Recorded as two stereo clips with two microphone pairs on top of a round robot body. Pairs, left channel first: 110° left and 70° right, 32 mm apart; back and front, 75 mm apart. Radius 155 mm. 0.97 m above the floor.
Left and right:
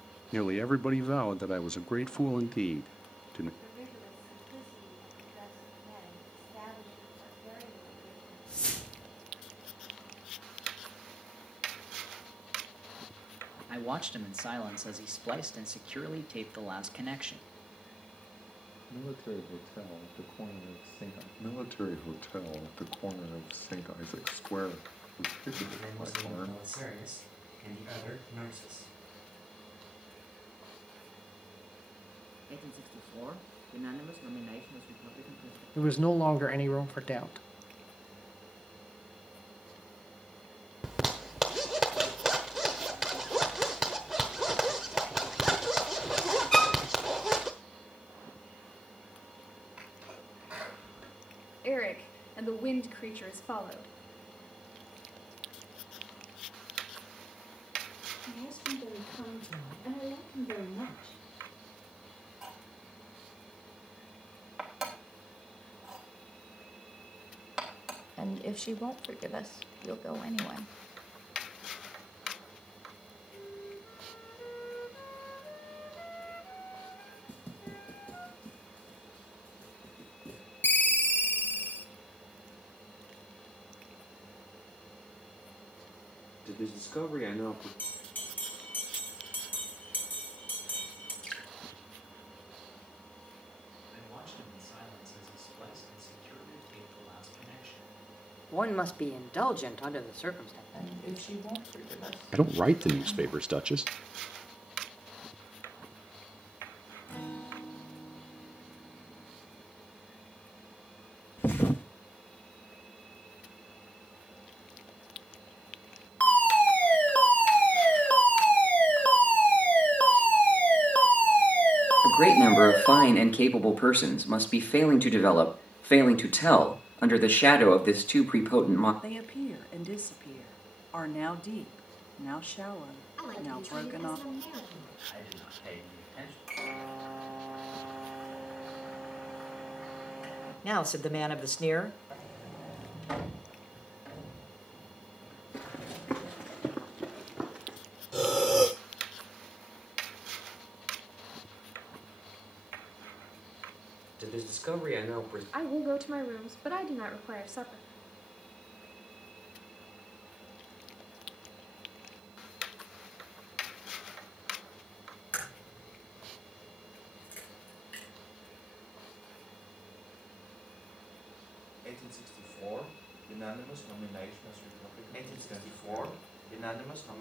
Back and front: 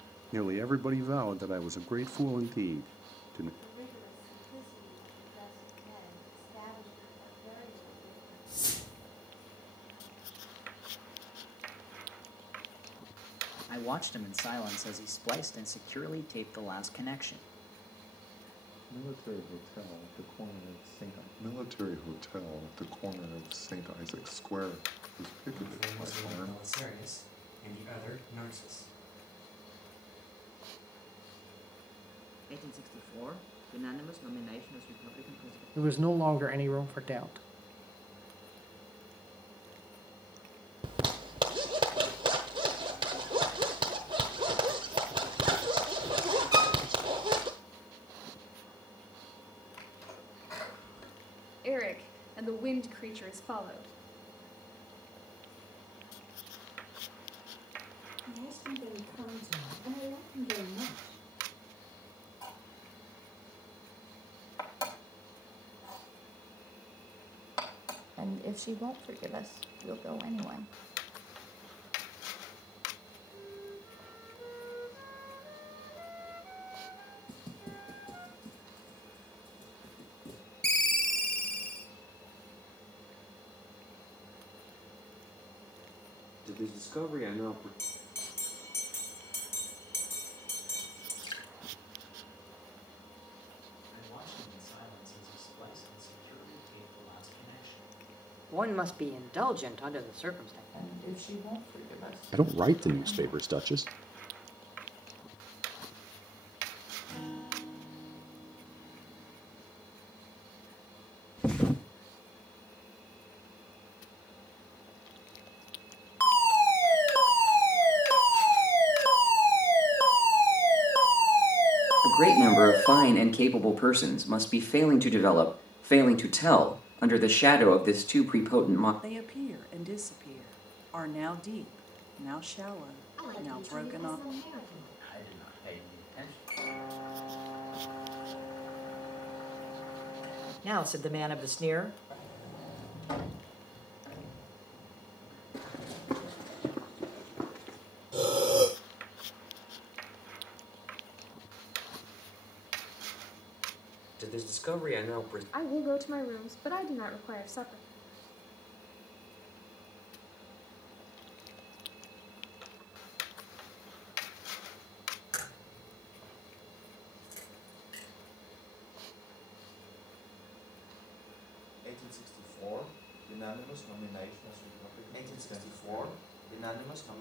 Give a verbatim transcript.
Nearly everybody vowed that I was a great fool indeed to I watched him in silence as he spliced and securely taped the last connection. Military hotel at the corner of Saint Military hotel at the corner of Saint Isaac Square was pictured by far. Belisarius and the other Narcissus. eighteen sixty-four, unanimous nomination as Republican president. There was no longer any room for doubt. Eric and the wind creatures followed. He has been very kind to me, and I like him very much. And if she won't forgive us, we'll go anyway. To this discovery, I now put One must be indulgent under the circumstances. And if she won't forgive us. I don't write the newspapers, Duchess. A great number of fine and capable persons must be failing to develop, failing to tell, under the shadow of this too prepotent mock. They appear and disappear, are now deep, now shallow, like now broken off. I did not pay any attention. Now, said the man of the sneer. To this discovery, I now pres- I will go to my rooms, but I do not require supper. eighteen sixty-four, unanimous nomination as Republican. eighteen sixty-four, unanimous nomination.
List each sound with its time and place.
0.3 s a man speaking: 45° left, 0.6 m
3.6 s a woman speaking: straight behind, 8 m
8.5 s a whoosh: 170° left, 3 m
13.7 s a man speaking: 130° right, 1.5 m
18.9 s a man speaking: 120° left, 1.4 m
21.4 s a man speaking: 95° left, 1.6 m
25.5 s a man speaking: 135° right, 7.5 m
32.5 s a man speaking: 80° right, 1.5 m
35.8 s a man speaking: 70° left, 1.0 m
40.8 s a zipper: 25° left, 0.8 m
46.5 s a violin: 50° left, 1.2 m
49.8 s a sneeze: 130° right, 9.5 m
51.6 s a woman speaking: 95° left, 1.9 m
58.3 s a woman speaking: 60° left, 4 m
62.4 s cutlery clinking: 150° right, 3 m
68.2 s a woman speaking: 50° left, 1.4 m
73.3 s a flute: 80° left, 1.7 m
77.3 s footsteps: 145° left, 2.5 m; by 80.4 s 170° left, 6.5 m
80.6 s a ringtone: 100° left, 0.9 m
86.5 s a man speaking: 105° left, 1.9 m
87.8 s a bell: 125° left, 3 m
91.2 s dripping: 175° left, 3 m
93.9 s a man speaking: 165° right, 9 m
98.5 s a man speaking: 75° left, 1.7 m
100.7 s a woman speaking: 120° left, 5 m
102.3 s a man speaking: 5° right, 0.6 m
107.1 s a guitar: 100° left, 1.5 m
111.4 s a thud: 100° left, 0.5 m
116.2 s a fire alarm: 135° left, 2.5 m
122.0 s a man speaking: 125° left, 2.0 m
129.0 s a woman speaking: 90° left, 1.7 m
133.2 s a woman speaking: 120° left, 9.5 m
135.0 s a man speaking: 150° right, 6.5 m
136.5 s a microwave: 160° right, 3.5 m
140.6 s a man speaking: 70° left, 1.5 m
142.1 s a sliding door: 170° right, 3.5 m
145.5 s running footsteps: 125° left, 1.3 m; by 147.8 s 95° right, 0.9 m
148.1 s breathing: 30° left, 0.7 m
154.2 s a man speaking: 120° right, 4 m
155.5 s a woman speaking: 140° right, 1.9 m
165.3 s a crack: 140° left, 6 m
171.8 s a man speaking: 160° right, 5.5 m
175.1 s a man speaking: 145° left, 4.5 m